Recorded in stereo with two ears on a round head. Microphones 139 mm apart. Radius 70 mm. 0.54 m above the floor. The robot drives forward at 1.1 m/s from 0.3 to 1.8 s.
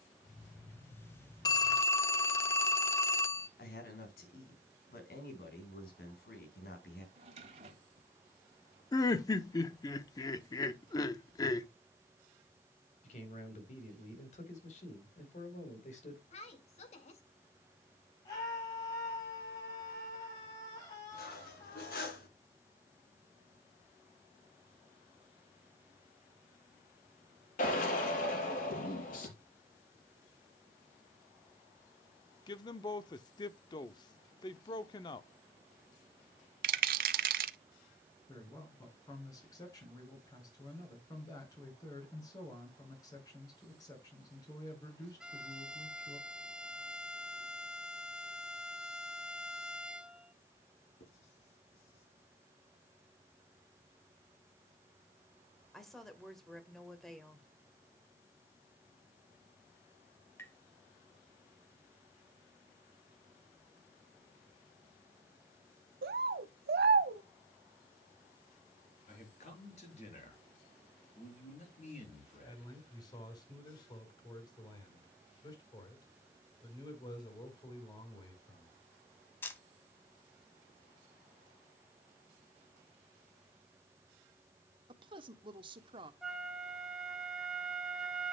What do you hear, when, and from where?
1.4 s a phone ringing: 25° left (ahead or behind), 0.5 m; by 3.5 s 20° left (ahead or behind), 0.7 m
3.6 s a man speaking: 65° left (ahead or behind), 4.5 m
7.2 s a drawer: 40° right (ahead or behind), 1.7 m
8.9 s laughter: 25° left (ahead or behind), 0.9 m
13.0 s a man speaking: 50° left (ahead or behind), 3.5 m
16.3 s a woman speaking: 50° left (ahead or behind), 2.5 m
18.2 s a scream: 30° left (ahead or behind), 5.5 m
21.1 s cutlery clinking: 70° left (ahead or behind), 4 m
27.6 s a drill: 60° left (ahead or behind), 5.5 m
32.5 s a man speaking: 30° left (ahead or behind), 0.8 m
36.6 s a rattle: 65° right (ahead or behind), 0.8 m
38.3 s a man speaking: 25° left (ahead or behind), 6 m
45.2 s a violin: 5° right (ahead or behind), 0.5 m
51.0 s writing: 70° left (ahead or behind), 3 m
55.7 s a woman speaking: 5° left (ahead or behind), 1.7 m
60.4 s tapping: 15° left (ahead or behind), 2.5 m
66.0 s a bird: 75° right (ahead or behind), 0.8 m
69.1 s a man speaking: 45° left (ahead or behind), 7.5 m
72.4 s a man speaking: 30° left (ahead or behind), 4 m
79.4 s a camera shutter: 15° left (ahead or behind), 1.3 m
84.9 s a woman speaking: 35° right (ahead or behind), 1.1 m
86.2 s a flute: centre (ahead or behind), 1.7 m